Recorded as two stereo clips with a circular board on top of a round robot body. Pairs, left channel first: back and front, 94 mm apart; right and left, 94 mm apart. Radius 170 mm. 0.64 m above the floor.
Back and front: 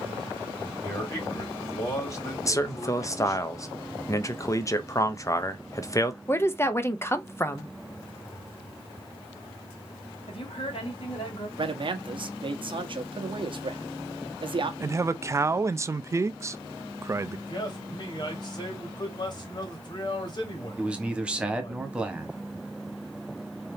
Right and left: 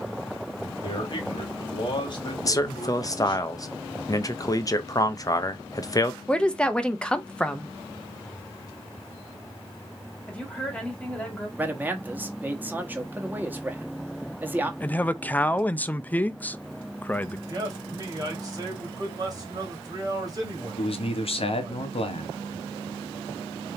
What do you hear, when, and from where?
0.8 s a man speaking: 125° right, 1.9 m
2.5 s a man speaking: 135° right, 0.8 m
6.3 s a woman speaking: 160° right, 0.8 m
10.3 s a woman speaking: 170° right, 1.9 m
11.6 s a man speaking: 20° left, 1.1 m
14.8 s a man speaking: 30° right, 0.6 m
17.5 s a man speaking: 145° left, 1.5 m
20.8 s a man speaking: 80° right, 1.2 m